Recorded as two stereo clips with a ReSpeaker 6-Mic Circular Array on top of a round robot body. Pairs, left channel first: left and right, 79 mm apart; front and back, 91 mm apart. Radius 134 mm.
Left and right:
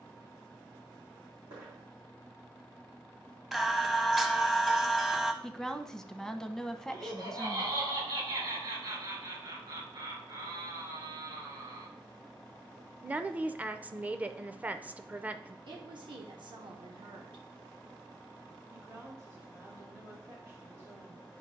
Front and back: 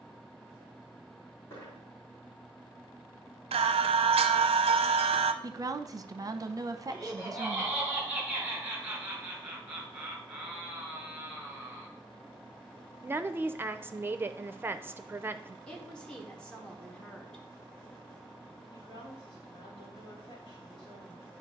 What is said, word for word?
He grounds his demand on no affection of his own. None of these acts made it an offense to prevent. It was he that some of them heard. He grounds his demand on no affection of his own.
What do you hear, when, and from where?
1.5 s a dropped coin: 65° right, 4 m
3.5 s singing: 175° right, 0.5 m
5.4 s a woman speaking: 170° left, 0.8 m
6.9 s laughter: 105° right, 4.5 m
13.0 s a woman speaking: 140° right, 0.7 m
15.7 s a woman speaking: 80° right, 1.8 m
18.7 s a woman speaking: 35° right, 3.5 m